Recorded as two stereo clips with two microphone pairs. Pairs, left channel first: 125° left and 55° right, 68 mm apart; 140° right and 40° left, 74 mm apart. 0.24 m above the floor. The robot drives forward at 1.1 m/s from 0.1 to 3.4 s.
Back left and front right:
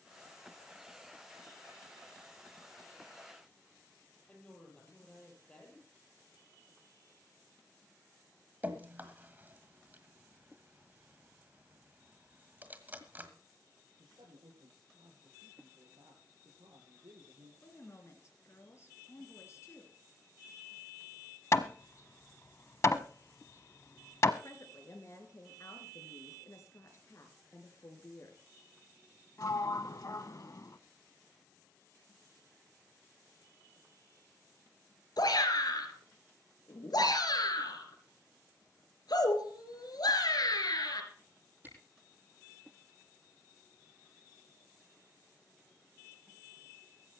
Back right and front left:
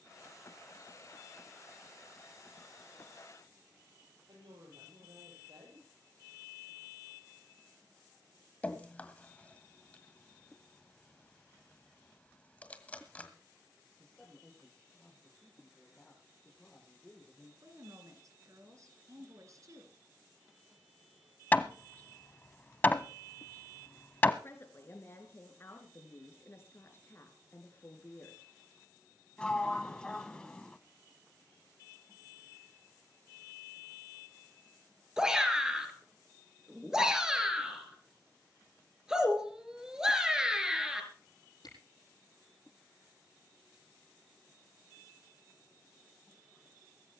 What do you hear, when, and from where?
4.3 s a woman speaking: 55° left, 7 m
8.6 s dripping: 85° right, 1.6 m
14.0 s a man speaking: 60° right, 9 m
17.6 s a woman speaking: 80° left, 3 m
21.5 s hammering: 160° left, 0.8 m
24.4 s a woman speaking: 165° left, 3 m
29.4 s a sliding door: 145° left, 0.6 m
35.2 s a shout: 125° left, 3.5 m
41.6 s a camera shutter: 115° right, 6.5 m